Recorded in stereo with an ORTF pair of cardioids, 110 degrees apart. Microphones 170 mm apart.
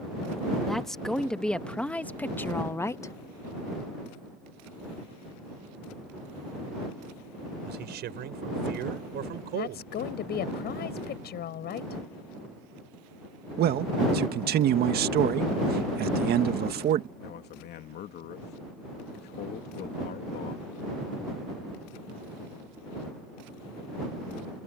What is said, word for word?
That's going to be a prize picture, all right. Was he shivering from fear or from cold? That's going to be a prize picture, all right. Well, to continue my story, at the end of a fort... I want a man murderous.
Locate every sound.
0.7 s a woman speaking: straight ahead; by 3.1 s 15° left
7.6 s a man speaking: 65° right
9.5 s a woman speaking: 65° left
13.6 s a man speaking: 60° right
17.2 s a man speaking: 65° left